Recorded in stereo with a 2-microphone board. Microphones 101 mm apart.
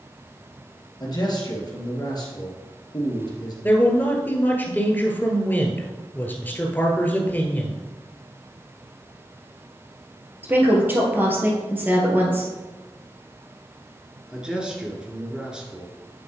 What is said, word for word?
A gesture from the rascal cooled his. There will not be much danger from wind, was Mister Parker's opinion. Sprinkle chopped parsley and serve at once. A gesture from the rascal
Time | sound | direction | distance
1.0 | a man speaking | 45° left (ahead or behind) | 2.5 m
3.6 | a man speaking | 20° left (ahead or behind) | 1.4 m
10.4 | a woman speaking | 20° right (ahead or behind) | 2 m
14.3 | a man speaking | 5° right (ahead or behind) | 1.5 m